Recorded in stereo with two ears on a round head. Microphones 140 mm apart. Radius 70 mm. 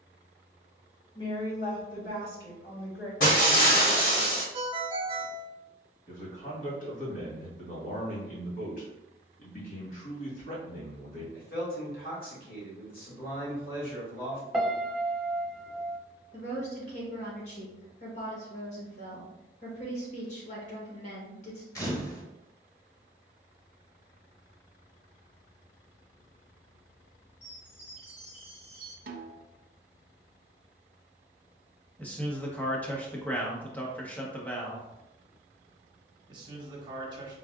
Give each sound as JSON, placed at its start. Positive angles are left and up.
{"t": 1.1, "sound": "a woman speaking", "side_deg": 30, "distance_m": 1.5}
{"t": 3.2, "sound": "breaking glass", "side_deg": 60, "distance_m": 1.9}
{"t": 4.5, "sound": "a ringtone", "side_deg": -35, "distance_m": 0.5}
{"t": 6.1, "sound": "a man speaking", "side_deg": 55, "distance_m": 1.8}
{"t": 11.3, "sound": "a man speaking", "side_deg": 60, "distance_m": 2.0}
{"t": 14.5, "sound": "a piano", "side_deg": 5, "distance_m": 0.7}
{"t": 16.3, "sound": "a woman speaking", "side_deg": 45, "distance_m": 1.8}
{"t": 21.8, "sound": "a camera shutter", "side_deg": 20, "distance_m": 0.9}
{"t": 27.4, "sound": "a chime", "side_deg": 40, "distance_m": 2.0}
{"t": 29.1, "sound": "a snare drum", "side_deg": -60, "distance_m": 0.8}
{"t": 32.0, "sound": "a man speaking", "side_deg": 10, "distance_m": 0.9}
{"t": 36.3, "sound": "a man speaking", "side_deg": -30, "distance_m": 1.2}